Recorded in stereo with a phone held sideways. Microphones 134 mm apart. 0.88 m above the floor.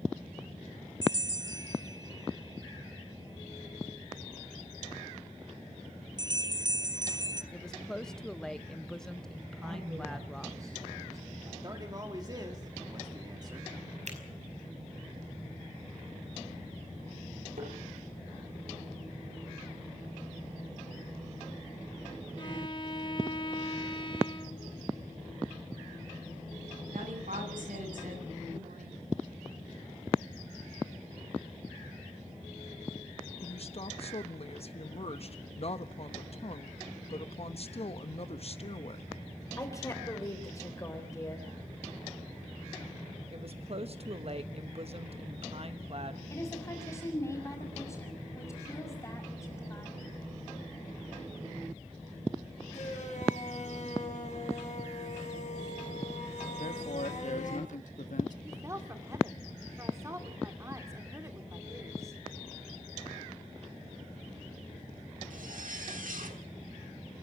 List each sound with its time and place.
1.0 s a bell: 35° right (ahead or behind), 0.9 m
7.5 s a woman speaking: 5° left (ahead or behind), 0.6 m
9.6 s a man speaking: 35° right (ahead or behind), 8 m
11.6 s a man speaking: 30° right (ahead or behind), 2 m
14.1 s a finger snap: 60° right (ahead or behind), 5 m
17.6 s a thud: 80° right, 7.5 m
22.4 s a violin: 35° left (ahead or behind), 1.4 m
26.9 s a woman speaking: 80° right, 9 m
33.4 s a woman speaking: 50° left (ahead or behind), 1.2 m
39.6 s a woman speaking: 25° left (ahead or behind), 4 m
43.3 s a woman speaking: 50° right (ahead or behind), 1.2 m
46.3 s a woman speaking: 25° left (ahead or behind), 6 m
52.7 s a shout: 60° left (ahead or behind), 6.5 m
56.6 s a man speaking: 70° left (ahead or behind), 1.3 m
58.4 s a woman speaking: 20° right (ahead or behind), 2.5 m
65.3 s a zipper: 80° right, 2 m